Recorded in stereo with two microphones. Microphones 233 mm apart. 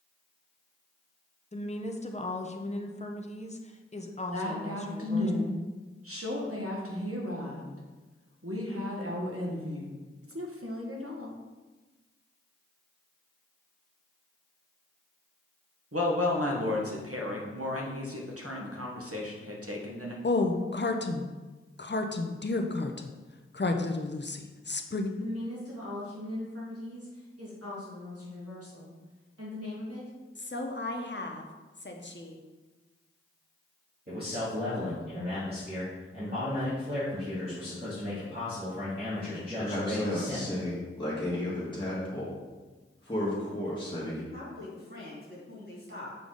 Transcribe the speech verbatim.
The meanest of all human infirmities is also an extreme virtue. afternoon, shortly after he arrived, we had our interview. It's no failure at all. Well, well, my lord, said Parry, more uneasy at the turn the conversation had taken than Oh, Carton, Carton, dear Carton, cried little Lucy, springing. The meanest of all human infirmities is also the most universal. And the name of it? So I have, said she. It was self-leveling in an atmosphere, and automatic flare computers were supposed to make it possible for an amateur to judge the Perhaps rate I'm of not descent. saying like any other tadpole. For of course, I mean, Probably the friends with whom they stop.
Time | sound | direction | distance
1.5 | a woman speaking | 30° left (ahead or behind) | 0.7 m
4.3 | a woman speaking | 70° right (ahead or behind) | 1.6 m
10.2 | a woman speaking | 70° right (ahead or behind) | 1.1 m
15.9 | a woman speaking | 75° right (ahead or behind) | 1.3 m
20.2 | a woman speaking | 50° left (ahead or behind) | 0.6 m
25.2 | a woman speaking | 85° right | 2.0 m
30.4 | a woman speaking | 50° left (ahead or behind) | 0.8 m
34.1 | a man speaking | 40° right (ahead or behind) | 2.5 m
39.6 | a man speaking | 20° left (ahead or behind) | 1.7 m
44.3 | a woman speaking | 60° right (ahead or behind) | 2.5 m